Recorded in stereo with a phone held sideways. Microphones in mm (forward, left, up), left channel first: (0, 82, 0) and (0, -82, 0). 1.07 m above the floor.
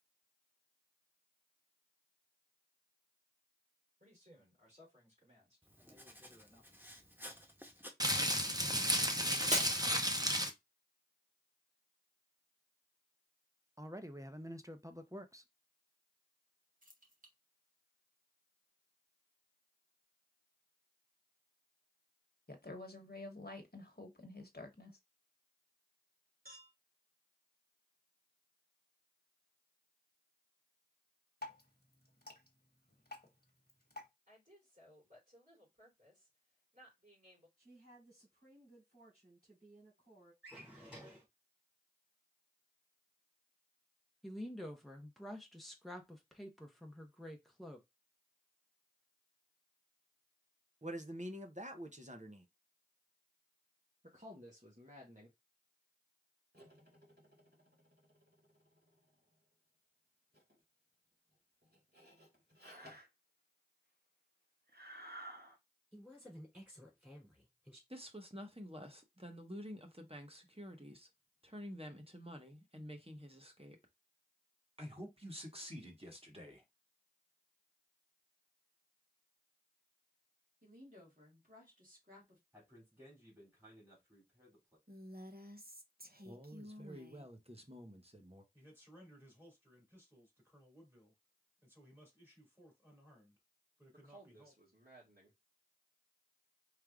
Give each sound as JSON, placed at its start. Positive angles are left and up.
{"t": 4.0, "sound": "a man speaking", "side_deg": -50, "distance_m": 3.5}
{"t": 5.6, "sound": "writing", "side_deg": -10, "distance_m": 0.7}
{"t": 8.0, "sound": "crumpling", "side_deg": -25, "distance_m": 0.6}
{"t": 9.5, "sound": "breaking glass", "side_deg": -45, "distance_m": 1.1}
{"t": 13.8, "sound": "a man speaking", "side_deg": -20, "distance_m": 0.5}
{"t": 16.8, "sound": "keys jangling", "side_deg": -55, "distance_m": 1.0}
{"t": 22.5, "sound": "a woman speaking", "side_deg": 75, "distance_m": 1.0}
{"t": 26.4, "sound": "a clink", "side_deg": -70, "distance_m": 2.5}
{"t": 31.4, "sound": "dripping", "side_deg": 75, "distance_m": 1.1}
{"t": 34.3, "sound": "a woman speaking", "side_deg": -55, "distance_m": 3.5}
{"t": 37.6, "sound": "a woman speaking", "side_deg": -65, "distance_m": 3.0}
{"t": 40.4, "sound": "a drawer", "side_deg": -5, "distance_m": 2.5}
{"t": 44.2, "sound": "a woman speaking", "side_deg": 0, "distance_m": 0.7}
{"t": 50.8, "sound": "a man speaking", "side_deg": -50, "distance_m": 0.7}
{"t": 54.0, "sound": "a man speaking", "side_deg": -50, "distance_m": 1.1}
{"t": 56.5, "sound": "cutlery clinking", "side_deg": -85, "distance_m": 2.0}
{"t": 62.6, "sound": "breathing", "side_deg": -75, "distance_m": 0.7}
{"t": 65.9, "sound": "a woman speaking", "side_deg": -10, "distance_m": 3.0}
{"t": 67.9, "sound": "a woman speaking", "side_deg": -35, "distance_m": 0.9}
{"t": 74.8, "sound": "a man speaking", "side_deg": -35, "distance_m": 1.2}
{"t": 80.6, "sound": "a woman speaking", "side_deg": -55, "distance_m": 2.0}
{"t": 82.5, "sound": "a man speaking", "side_deg": -15, "distance_m": 3.0}
{"t": 84.9, "sound": "a woman speaking", "side_deg": -65, "distance_m": 0.8}
{"t": 86.2, "sound": "a man speaking", "side_deg": -40, "distance_m": 0.7}
{"t": 88.5, "sound": "a man speaking", "side_deg": -15, "distance_m": 2.5}
{"t": 93.9, "sound": "a man speaking", "side_deg": -70, "distance_m": 1.8}